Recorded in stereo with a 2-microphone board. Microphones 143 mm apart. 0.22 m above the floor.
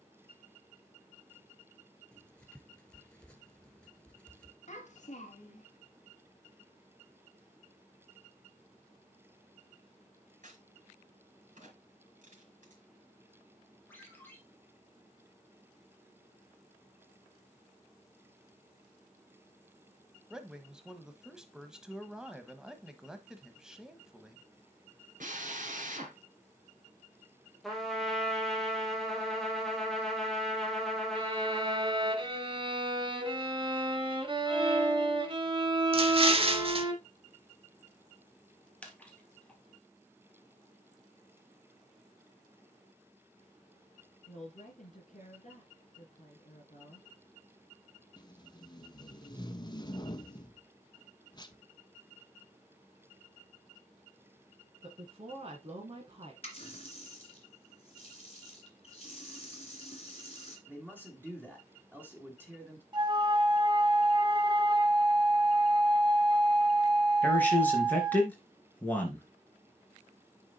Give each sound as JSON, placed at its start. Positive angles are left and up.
{"t": 2.1, "sound": "writing", "side_deg": 10, "distance_m": 1.1}
{"t": 4.7, "sound": "a child speaking", "side_deg": 55, "distance_m": 1.1}
{"t": 10.4, "sound": "a crack", "side_deg": -60, "distance_m": 3.5}
{"t": 13.9, "sound": "a ringtone", "side_deg": 15, "distance_m": 2.5}
{"t": 20.3, "sound": "a man speaking", "side_deg": -5, "distance_m": 1.0}
{"t": 25.2, "sound": "a drill", "side_deg": -65, "distance_m": 1.8}
{"t": 27.6, "sound": "a trumpet", "side_deg": 0, "distance_m": 1.9}
{"t": 31.1, "sound": "a violin", "side_deg": -35, "distance_m": 1.3}
{"t": 35.9, "sound": "an explosion", "side_deg": -40, "distance_m": 0.8}
{"t": 38.8, "sound": "a splash", "side_deg": 10, "distance_m": 1.4}
{"t": 44.3, "sound": "a woman speaking", "side_deg": 55, "distance_m": 5.5}
{"t": 48.2, "sound": "tape being pulled", "side_deg": 30, "distance_m": 0.6}
{"t": 54.8, "sound": "a woman speaking", "side_deg": -40, "distance_m": 1.8}
{"t": 56.4, "sound": "a running tap", "side_deg": 45, "distance_m": 2.0}
{"t": 60.7, "sound": "a man speaking", "side_deg": -15, "distance_m": 1.6}
{"t": 62.9, "sound": "a flute", "side_deg": -35, "distance_m": 0.9}
{"t": 67.2, "sound": "a man speaking", "side_deg": 10, "distance_m": 3.0}